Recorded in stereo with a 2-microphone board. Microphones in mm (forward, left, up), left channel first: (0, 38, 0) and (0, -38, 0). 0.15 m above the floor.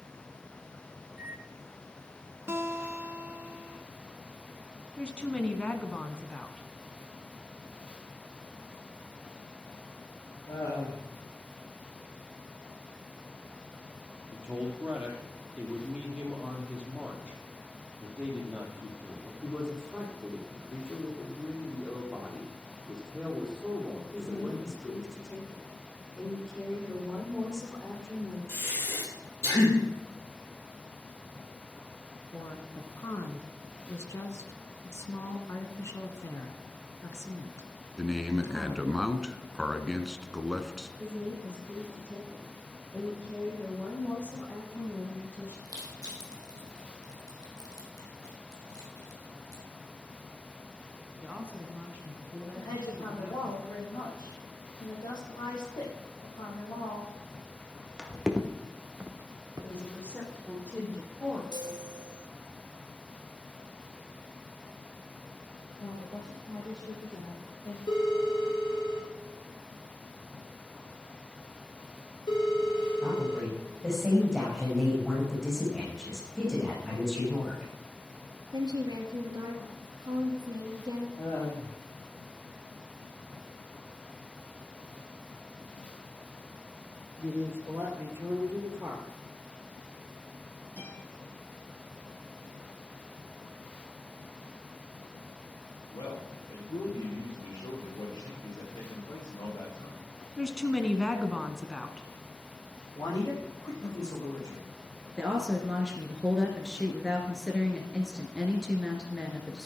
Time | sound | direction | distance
1.1 | a microwave | 10° right (ahead or behind) | 5 m
2.5 | a guitar | 35° right (ahead or behind) | 1.0 m
5.0 | a woman speaking | 15° left (ahead or behind) | 1.5 m
10.5 | laughter | 65° left (ahead or behind) | 5 m
14.3 | a man speaking | 15° right (ahead or behind) | 4 m
19.4 | a man speaking | centre (ahead or behind) | 5.5 m
24.1 | a woman speaking | 5° left (ahead or behind) | 7.5 m
28.5 | breathing | 30° left (ahead or behind) | 6 m
32.3 | a woman speaking | 40° left (ahead or behind) | 1.9 m
38.0 | a man speaking | centre (ahead or behind) | 1.3 m
41.0 | a woman speaking | 20° left (ahead or behind) | 9.5 m
45.6 | crushing | 50° left (ahead or behind) | 5.5 m
51.2 | a woman speaking | 20° right (ahead or behind) | 1.8 m
52.5 | a woman speaking | 70° left (ahead or behind) | 7 m
57.1 | footsteps | 10° left (ahead or behind) | 3.5 m
59.6 | a woman speaking | 15° left (ahead or behind) | 6.5 m
61.5 | a chime | 65° right (ahead or behind) | 4 m
65.8 | a woman speaking | 50° left (ahead or behind) | 3 m
67.9 | a phone ringing | 70° left (ahead or behind) | 3 m
73.0 | a woman speaking | centre (ahead or behind) | 7 m
78.5 | a woman speaking | 65° right (ahead or behind) | 3 m
81.2 | laughter | 40° left (ahead or behind) | 4.5 m
87.2 | a man speaking | 30° right (ahead or behind) | 3.5 m
90.8 | a guitar | 25° left (ahead or behind) | 8 m
95.9 | a man speaking | 65° left (ahead or behind) | 8 m
100.4 | a woman speaking | 5° left (ahead or behind) | 1.5 m
103.0 | a man speaking | 60° left (ahead or behind) | 8 m
105.2 | a woman speaking | centre (ahead or behind) | 2 m